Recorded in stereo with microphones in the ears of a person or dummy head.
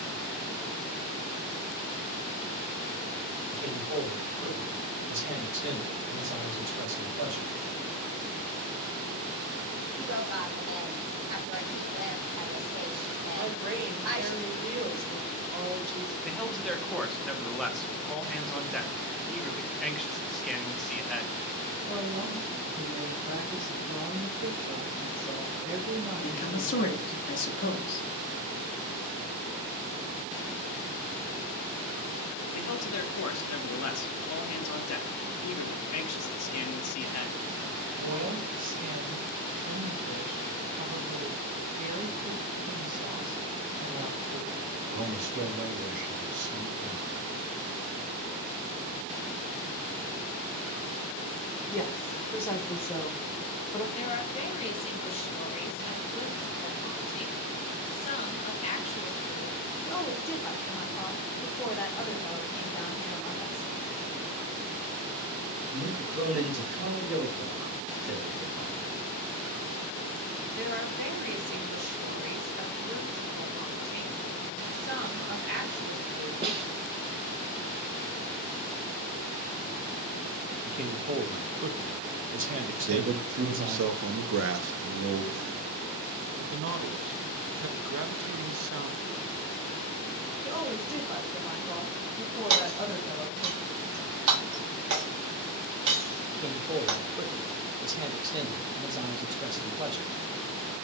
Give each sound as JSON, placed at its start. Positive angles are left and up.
{"t": 3.5, "sound": "a man speaking", "side_deg": -55, "distance_m": 1.8}
{"t": 10.0, "sound": "a woman speaking", "side_deg": -75, "distance_m": 1.0}
{"t": 13.3, "sound": "a woman speaking", "side_deg": -55, "distance_m": 1.5}
{"t": 16.2, "sound": "a man speaking", "side_deg": 5, "distance_m": 0.5}
{"t": 21.9, "sound": "a woman speaking", "side_deg": -10, "distance_m": 0.8}
{"t": 26.2, "sound": "a woman speaking", "side_deg": 40, "distance_m": 0.6}
{"t": 32.5, "sound": "a man speaking", "side_deg": 85, "distance_m": 0.6}
{"t": 38.0, "sound": "a woman speaking", "side_deg": -35, "distance_m": 1.0}
{"t": 44.9, "sound": "a man speaking", "side_deg": -65, "distance_m": 1.5}
{"t": 51.7, "sound": "a woman speaking", "side_deg": 15, "distance_m": 0.9}
{"t": 54.0, "sound": "a woman speaking", "side_deg": 30, "distance_m": 0.7}
{"t": 59.8, "sound": "a woman speaking", "side_deg": 15, "distance_m": 0.9}
{"t": 65.7, "sound": "a man speaking", "side_deg": -75, "distance_m": 1.8}
{"t": 70.6, "sound": "a woman speaking", "side_deg": -50, "distance_m": 0.9}
{"t": 76.4, "sound": "a snare drum", "side_deg": -30, "distance_m": 0.9}
{"t": 80.7, "sound": "a man speaking", "side_deg": -40, "distance_m": 0.6}
{"t": 82.8, "sound": "a man speaking", "side_deg": -70, "distance_m": 0.6}
{"t": 86.4, "sound": "a man speaking", "side_deg": -60, "distance_m": 0.5}
{"t": 90.4, "sound": "a woman speaking", "side_deg": -20, "distance_m": 1.2}
{"t": 92.5, "sound": "hammering", "side_deg": -75, "distance_m": 1.2}
{"t": 96.3, "sound": "a man speaking", "side_deg": -20, "distance_m": 0.7}